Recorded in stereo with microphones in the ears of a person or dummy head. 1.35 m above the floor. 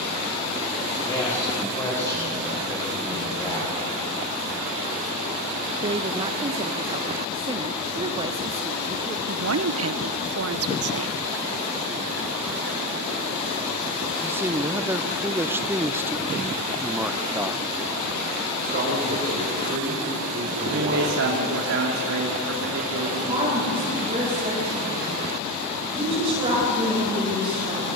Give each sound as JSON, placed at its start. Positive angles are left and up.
{"t": 1.0, "sound": "a man speaking", "side_deg": 15, "distance_m": 7.5}
{"t": 5.8, "sound": "a woman speaking", "side_deg": -25, "distance_m": 0.8}
{"t": 9.3, "sound": "a woman speaking", "side_deg": -75, "distance_m": 1.0}
{"t": 14.2, "sound": "a man speaking", "side_deg": -10, "distance_m": 0.6}
{"t": 18.6, "sound": "a man speaking", "side_deg": -50, "distance_m": 6.0}
{"t": 20.6, "sound": "a man speaking", "side_deg": -75, "distance_m": 2.5}
{"t": 23.0, "sound": "a woman speaking", "side_deg": -25, "distance_m": 7.0}